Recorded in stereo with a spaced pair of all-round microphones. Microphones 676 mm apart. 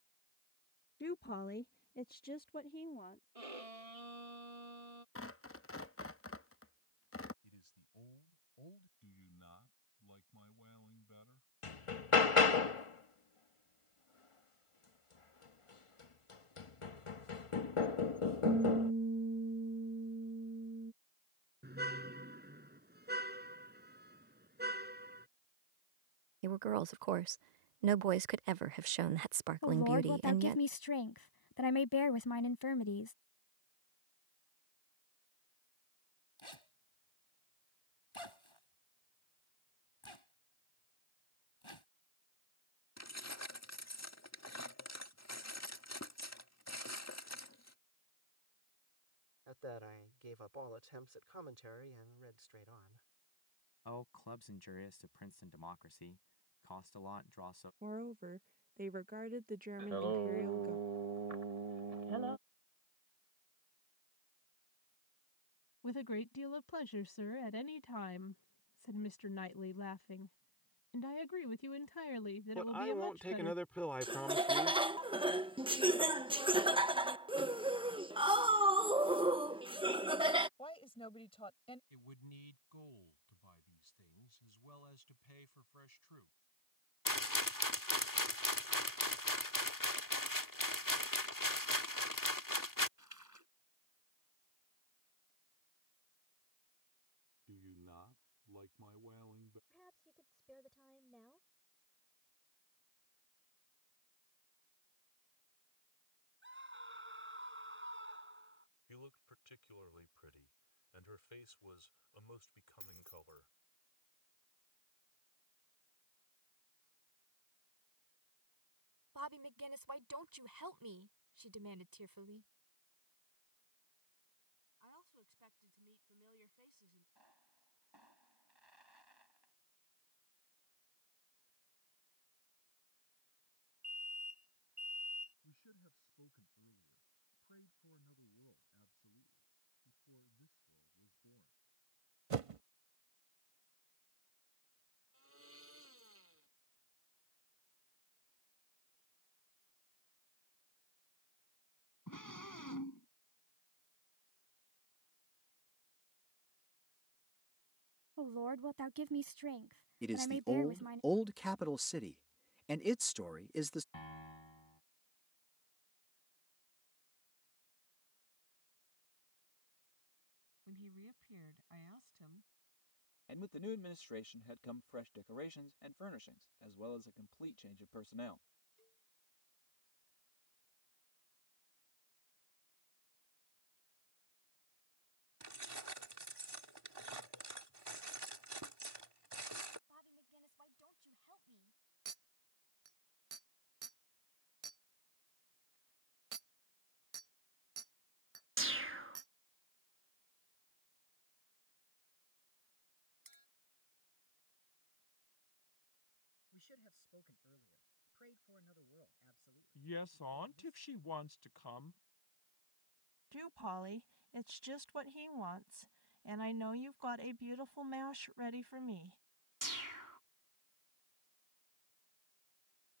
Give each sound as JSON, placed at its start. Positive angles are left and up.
{"t": 1.0, "sound": "a woman speaking", "side_deg": 15}
{"t": 3.4, "sound": "a violin", "side_deg": -55}
{"t": 5.2, "sound": "tearing paper", "side_deg": 20}
{"t": 7.4, "sound": "a man speaking", "side_deg": 85}
{"t": 9.0, "sound": "a man speaking", "side_deg": 25}
{"t": 11.6, "sound": "hammering", "side_deg": 50}
{"t": 18.4, "sound": "a guitar", "side_deg": -20}
{"t": 21.6, "sound": "a car horn", "side_deg": -15}
{"t": 26.4, "sound": "a woman speaking", "side_deg": -85}
{"t": 29.6, "sound": "a woman speaking", "side_deg": 35}
{"t": 36.4, "sound": "a zipper", "side_deg": 45}
{"t": 43.0, "sound": "keys jangling", "side_deg": 25}
{"t": 49.5, "sound": "a man speaking", "side_deg": -60}
{"t": 53.9, "sound": "a man speaking", "side_deg": 35}
{"t": 57.8, "sound": "a woman speaking", "side_deg": -10}
{"t": 59.8, "sound": "singing", "side_deg": -60}
{"t": 65.8, "sound": "a woman speaking", "side_deg": 35}
{"t": 72.5, "sound": "a man speaking", "side_deg": 0}
{"t": 74.0, "sound": "laughter", "side_deg": -10}
{"t": 80.6, "sound": "a woman speaking", "side_deg": 10}
{"t": 81.9, "sound": "a man speaking", "side_deg": 65}
{"t": 87.0, "sound": "a rattle", "side_deg": 30}
{"t": 93.0, "sound": "a splash", "side_deg": -25}
{"t": 97.5, "sound": "a man speaking", "side_deg": -30}
{"t": 99.7, "sound": "a woman speaking", "side_deg": 0}
{"t": 106.4, "sound": "a scream", "side_deg": -15}
{"t": 108.9, "sound": "a man speaking", "side_deg": 55}
{"t": 112.8, "sound": "keys jangling", "side_deg": 10}
{"t": 119.2, "sound": "a woman speaking", "side_deg": -30}
{"t": 124.8, "sound": "a woman speaking", "side_deg": -75}
{"t": 127.2, "sound": "a pop", "side_deg": -35}
{"t": 133.8, "sound": "an alarm", "side_deg": -70}
{"t": 135.4, "sound": "a man speaking", "side_deg": 40}
{"t": 142.3, "sound": "a whoosh", "side_deg": -50}
{"t": 145.1, "sound": "a blender", "side_deg": -20}
{"t": 152.1, "sound": "a scream", "side_deg": 30}
{"t": 158.2, "sound": "a woman speaking", "side_deg": -35}
{"t": 160.0, "sound": "a man speaking", "side_deg": 0}
{"t": 163.9, "sound": "a piano", "side_deg": 40}
{"t": 170.7, "sound": "a woman speaking", "side_deg": -55}
{"t": 173.3, "sound": "a man speaking", "side_deg": 55}
{"t": 178.8, "sound": "a cowbell", "side_deg": -70}
{"t": 185.4, "sound": "keys jangling", "side_deg": -35}
{"t": 189.9, "sound": "a woman speaking", "side_deg": -55}
{"t": 192.1, "sound": "a clink", "side_deg": -55}
{"t": 198.6, "sound": "a whoosh", "side_deg": -20}
{"t": 203.2, "sound": "a clink", "side_deg": -30}
{"t": 206.5, "sound": "a man speaking", "side_deg": 45}
{"t": 209.8, "sound": "a woman speaking", "side_deg": 35}
{"t": 213.3, "sound": "a woman speaking", "side_deg": -35}
{"t": 219.6, "sound": "a whoosh", "side_deg": -25}